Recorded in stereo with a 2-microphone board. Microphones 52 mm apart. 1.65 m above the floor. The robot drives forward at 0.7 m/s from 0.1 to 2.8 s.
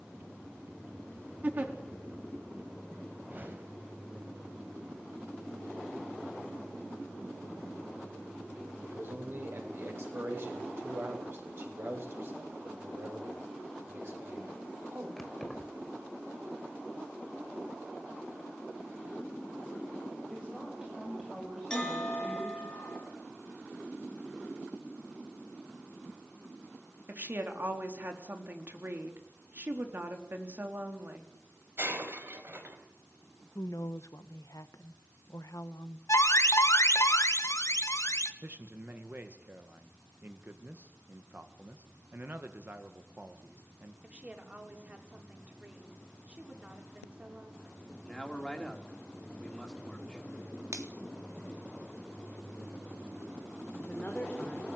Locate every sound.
1.4 s a giggle: 40° right (ahead or behind), 4.5 m
3.2 s a whoosh: 35° right (ahead or behind), 5 m
8.8 s a man speaking: 50° right (ahead or behind), 9 m
15.2 s keys jangling: 5° left (ahead or behind), 4.5 m
20.3 s a woman speaking: 10° right (ahead or behind), 7 m
21.7 s a bell: 10° left (ahead or behind), 9 m
27.1 s a woman speaking: 40° right (ahead or behind), 4 m
31.8 s breaking glass: 45° right (ahead or behind), 4.5 m
33.5 s a woman speaking: 85° left, 1.7 m
36.1 s an alarm: 75° left (ahead or behind), 2 m
38.4 s a man speaking: 40° right (ahead or behind), 2 m
44.0 s a woman speaking: 25° right (ahead or behind), 5.5 m
48.0 s a man speaking: 15° left (ahead or behind), 4 m
50.7 s a finger snap: 75° right (ahead or behind), 3.5 m
53.7 s a woman speaking: 25° left (ahead or behind), 4.5 m